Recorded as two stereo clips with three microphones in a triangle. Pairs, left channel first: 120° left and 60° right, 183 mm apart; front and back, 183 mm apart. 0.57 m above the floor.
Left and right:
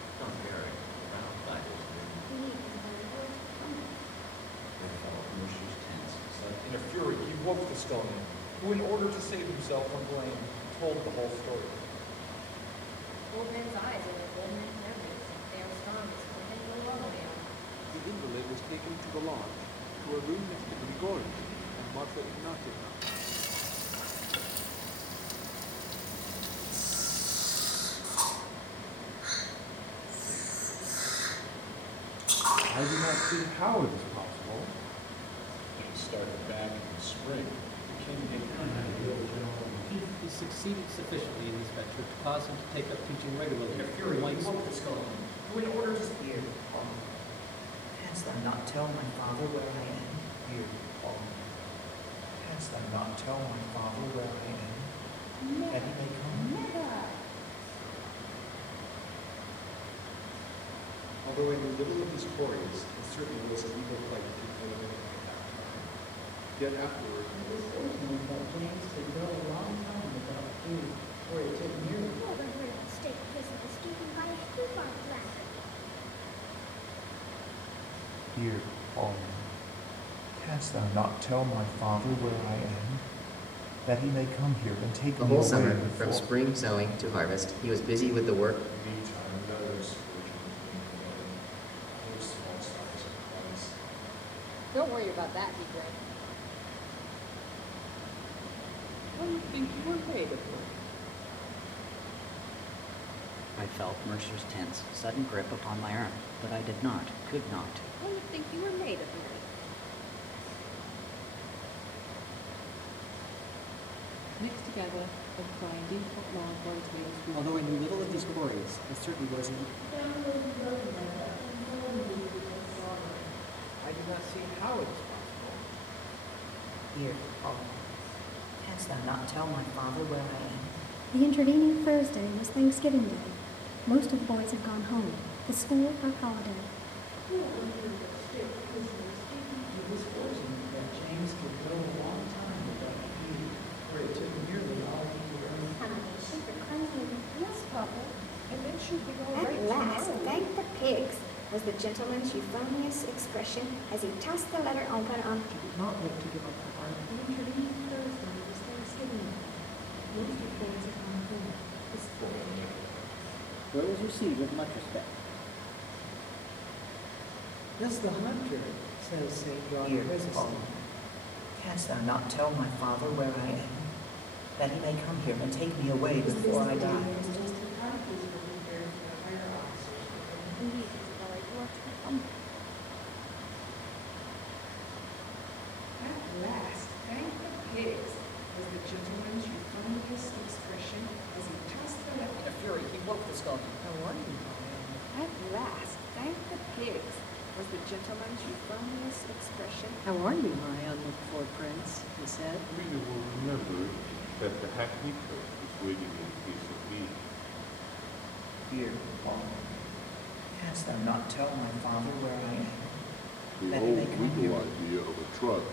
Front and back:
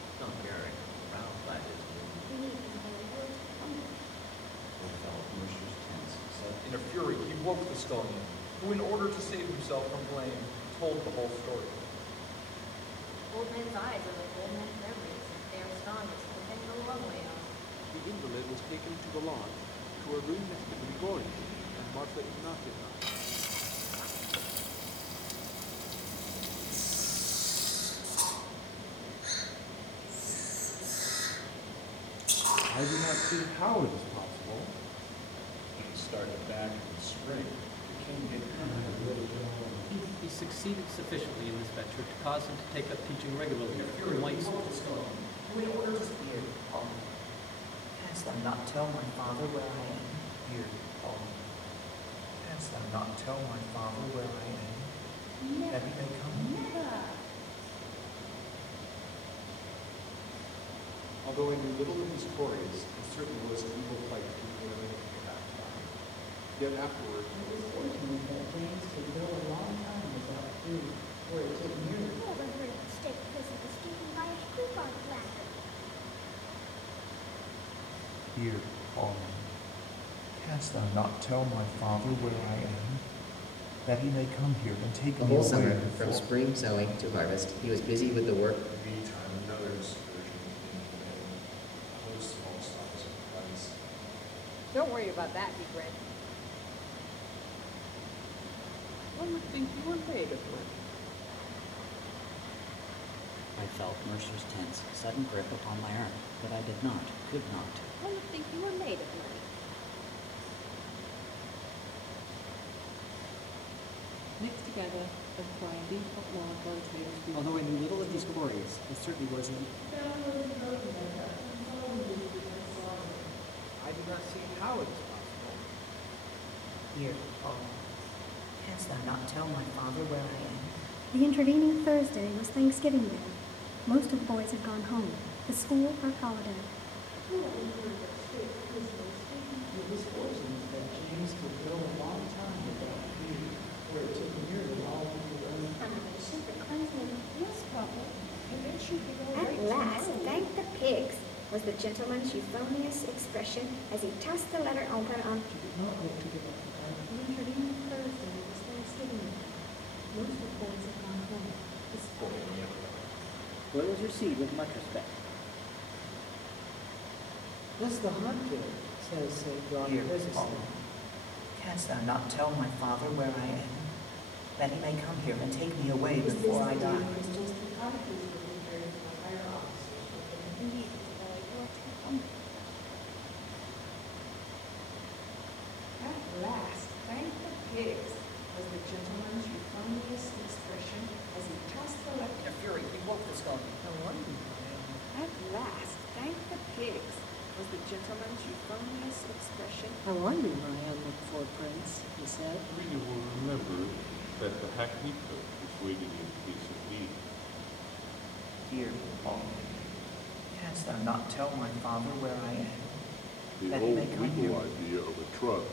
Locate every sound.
0.2 s a man speaking: 170° right, 2 m; by 2.2 s 155° left, 2.5 m
2.3 s a woman speaking: 135° left, 2.0 m
4.8 s a man speaking: 135° left, 9 m
6.6 s a man speaking: 85° left, 3 m
13.3 s a woman speaking: 95° left, 3 m
17.9 s a man speaking: 30° right, 0.6 m
23.0 s frying: 120° right, 1.1 m
26.7 s a camera shutter: 145° right, 5.5 m
32.7 s a man speaking: 15° right, 0.9 m
35.8 s a man speaking: 160° left, 2.5 m
38.5 s a man speaking: 155° right, 8 m
40.2 s a man speaking: 85° right, 1.2 m
43.7 s a man speaking: 155° right, 6.5 m
46.2 s a man speaking: 120° left, 2.5 m
50.5 s a man speaking: 75° left, 3 m
55.4 s a woman speaking: 175° left, 3 m
61.2 s a man speaking: 115° left, 4.5 m
67.3 s a woman speaking: 160° right, 2.5 m
72.2 s a woman speaking: 150° left, 2 m
78.4 s a man speaking: straight ahead, 0.9 m
85.2 s a man speaking: 30° left, 2.5 m
88.6 s a man speaking: 175° left, 7.5 m
94.7 s a woman speaking: 65° right, 0.7 m
99.2 s a woman speaking: 40° right, 0.7 m
103.6 s a man speaking: 20° left, 0.9 m
108.0 s a woman speaking: 135° left, 0.9 m
114.4 s a woman speaking: 155° left, 0.8 m
117.3 s a man speaking: 30° right, 1.0 m
119.7 s a woman speaking: 170° left, 7 m
123.8 s a man speaking: 155° left, 1.8 m
126.9 s a man speaking: 55° left, 1.8 m
131.1 s a woman speaking: 115° left, 0.9 m
137.3 s a woman speaking: 130° left, 8 m
139.7 s a woman speaking: 135° left, 7 m
145.8 s a woman speaking: 160° right, 2 m
147.3 s a woman speaking: 10° left, 1.3 m
149.3 s a woman speaking: 170° right, 1.8 m
155.5 s a woman speaking: 35° left, 3.5 m
157.1 s a woman speaking: 105° left, 1.4 m
162.2 s a man speaking: 100° left, 3 m
163.7 s a man speaking: 80° left, 0.8 m
167.8 s a man speaking: 115° left, 2.5 m
169.8 s a man speaking: 175° left, 1.8 m
176.2 s a woman speaking: 90° left, 8 m
177.6 s a woman speaking: 110° left, 8.5 m
180.6 s a woman speaking: 10° left, 0.9 m
186.0 s a woman speaking: 110° left, 8 m
192.4 s a man speaking: straight behind, 1.8 m
193.8 s a woman speaking: 145° right, 2 m
195.1 s a woman speaking: 60° left, 1.0 m
200.1 s a woman speaking: 160° right, 0.8 m
202.7 s a man speaking: 130° right, 1.2 m
208.7 s a man speaking: 100° left, 2 m
213.6 s a man speaking: 65° left, 1.0 m